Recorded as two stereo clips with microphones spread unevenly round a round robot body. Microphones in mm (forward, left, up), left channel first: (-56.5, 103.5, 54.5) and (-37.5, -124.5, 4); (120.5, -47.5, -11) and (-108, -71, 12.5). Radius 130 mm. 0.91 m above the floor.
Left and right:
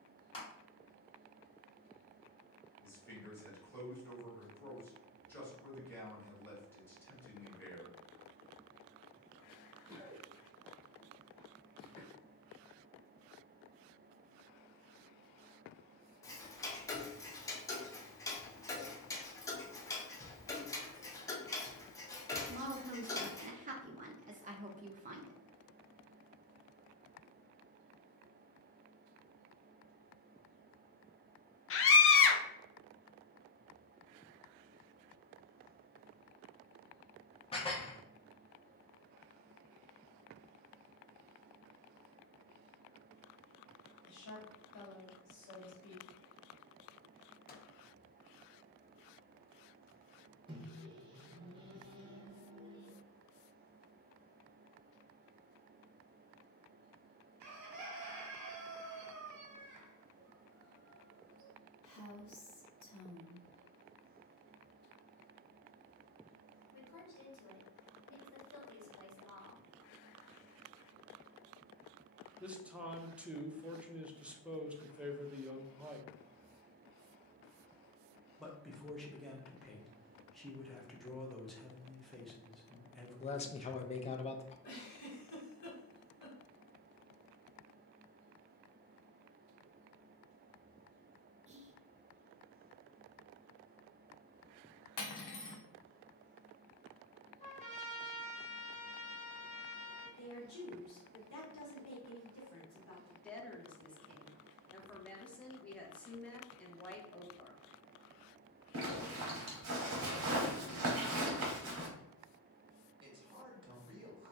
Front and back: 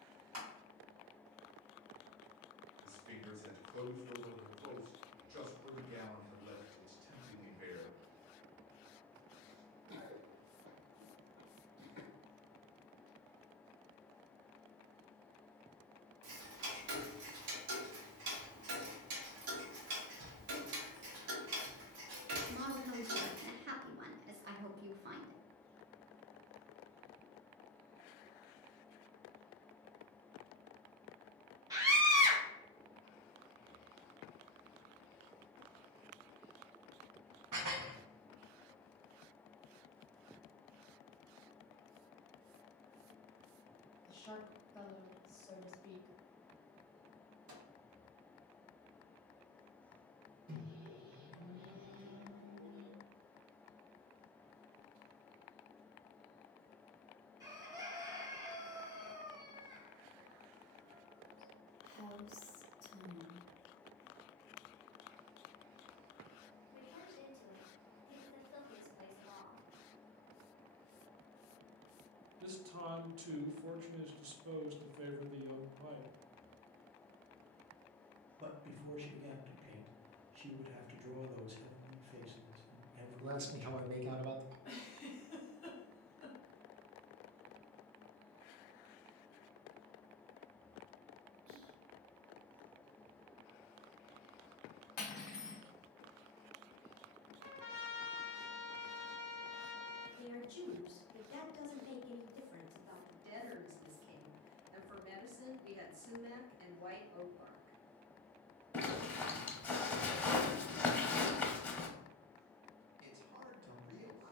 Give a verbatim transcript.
His fingers had closed over her close just where the gown had left its temptingly bare. Tomorrow comes back a happy one, as I hope you find it. Sharp fellow, so to speak. House tone. We punched into it. It's the filthiest place of all. This time, too, fortune is disposed to favor the young writer. But before she began to paint, she would have to draw those heavenly faces. And you ask me how I make out about them? They are Jews, but that doesn't make any difference about the debtors, Miss King. And for medicine, we got sumac and white oak bark.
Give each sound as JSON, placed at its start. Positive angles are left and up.
{"t": 0.3, "sound": "crushing", "azimuth_deg": 160, "distance_m": 1.3}
{"t": 2.8, "sound": "a man speaking", "azimuth_deg": 180, "distance_m": 1.6}
{"t": 9.5, "sound": "running footsteps", "azimuth_deg": -160, "distance_m": 1.3}
{"t": 16.2, "sound": "ticking", "azimuth_deg": 165, "distance_m": 0.5}
{"t": 22.5, "sound": "a woman speaking", "azimuth_deg": -130, "distance_m": 0.5}
{"t": 31.7, "sound": "a scream", "azimuth_deg": 110, "distance_m": 0.6}
{"t": 37.5, "sound": "dishes clattering", "azimuth_deg": 165, "distance_m": 0.8}
{"t": 44.1, "sound": "a woman speaking", "azimuth_deg": 80, "distance_m": 0.9}
{"t": 47.5, "sound": "a microwave", "azimuth_deg": 150, "distance_m": 0.5}
{"t": 50.5, "sound": "a microwave", "azimuth_deg": -130, "distance_m": 0.8}
{"t": 57.4, "sound": "a bird", "azimuth_deg": -100, "distance_m": 0.7}
{"t": 61.8, "sound": "a woman speaking", "azimuth_deg": 50, "distance_m": 1.1}
{"t": 66.7, "sound": "a woman speaking", "azimuth_deg": 65, "distance_m": 1.0}
{"t": 72.4, "sound": "a man speaking", "azimuth_deg": -160, "distance_m": 0.6}
{"t": 78.4, "sound": "a man speaking", "azimuth_deg": -145, "distance_m": 0.7}
{"t": 83.2, "sound": "a man speaking", "azimuth_deg": 165, "distance_m": 0.5}
{"t": 84.6, "sound": "a giggle", "azimuth_deg": 50, "distance_m": 1.1}
{"t": 91.5, "sound": "whispering", "azimuth_deg": -140, "distance_m": 0.6}
{"t": 95.0, "sound": "cutlery clinking", "azimuth_deg": 70, "distance_m": 0.6}
{"t": 97.4, "sound": "a trumpet", "azimuth_deg": 160, "distance_m": 1.3}
{"t": 100.2, "sound": "a woman speaking", "azimuth_deg": 50, "distance_m": 0.7}
{"t": 103.2, "sound": "a woman speaking", "azimuth_deg": -170, "distance_m": 0.8}
{"t": 108.7, "sound": "a zipper", "azimuth_deg": -80, "distance_m": 0.9}
{"t": 113.0, "sound": "a man speaking", "azimuth_deg": -150, "distance_m": 1.1}